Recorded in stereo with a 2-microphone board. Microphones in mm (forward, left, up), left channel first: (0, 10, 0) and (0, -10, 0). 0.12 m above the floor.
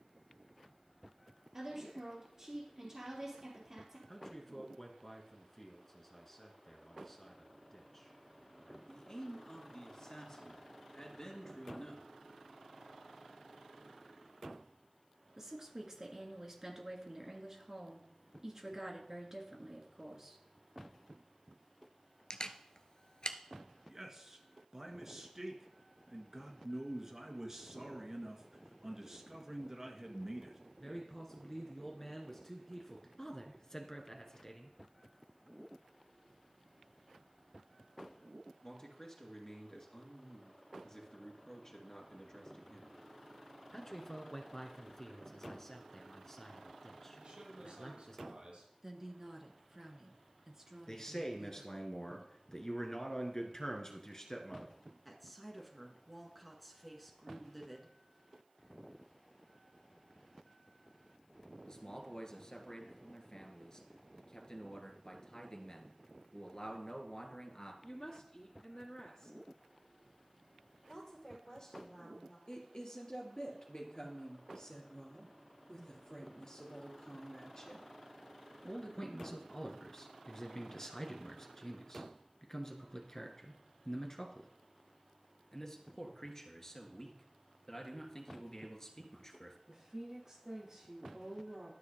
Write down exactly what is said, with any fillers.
Others curled cheap and childish epithets. Country folk went by from the fields as I sat there on the side of a ditch. The aim of the assassin had been true enough. The six weeks they annually spent away from their English home, each regarded very differently, of course. Yes, by mistake, and God knows I was sorry enough on discovering that I had made it. Very possibly the old man was too hateful to bother, said Bertha, hesitating. Monte Cristo remained as unmoved as if the reproach had not been addressed to him. Country folk went by from the fields as I sat there on the side of the ditch. Dundee nodded, frowning, and strong. They say, Miss Langmore, that you were not on good terms with your stepmother. At sight of her, Walcott's face grew livid. Small boys are separated from their families and kept in order by tithing men who allow no wandering eye. You must eat and then rest. That's a fair question, Lionel. It isn't a bit becoming, said Rob, with the frankness of old comradeship. Old acquaintance of Oliver's, exhibiting decided marks of genius, becomes a public character in the metropolis. And this poor creature is so weak that I do not think he will be able to speak much further. The Phoenix thanks you, O Rob.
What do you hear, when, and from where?
1.5 s a woman speaking: 20° right (ahead or behind), 3 m
4.1 s a man speaking: 20° left (ahead or behind), 1.4 m
8.9 s a man speaking: 35° left (ahead or behind), 2 m
15.4 s a woman speaking: 25° right (ahead or behind), 1.8 m
22.3 s a camera shutter: 45° left (ahead or behind), 0.6 m
23.9 s a man speaking: 25° right (ahead or behind), 1.5 m
30.8 s a man speaking: 20° left (ahead or behind), 1.2 m
33.2 s a woman speaking: 30° left (ahead or behind), 1.2 m
38.6 s a man speaking: 30° left (ahead or behind), 1.9 m
43.7 s a man speaking: 25° left (ahead or behind), 1.1 m
47.2 s a man speaking: 70° right (ahead or behind), 4.5 m
48.8 s a woman speaking: 25° right (ahead or behind), 1.2 m
50.9 s a man speaking: 30° left (ahead or behind), 1.3 m
55.0 s a woman speaking: 5° left (ahead or behind), 1.5 m
61.7 s a man speaking: 35° left (ahead or behind), 1.5 m
67.8 s a woman speaking: 35° left (ahead or behind), 1.9 m
70.9 s a woman speaking: 40° left (ahead or behind), 5 m
72.5 s a woman speaking: 40° left (ahead or behind), 2.5 m
78.7 s a man speaking: 30° left (ahead or behind), 1.4 m
85.5 s a man speaking: 25° left (ahead or behind), 1.5 m
89.7 s a woman speaking: 25° right (ahead or behind), 5.5 m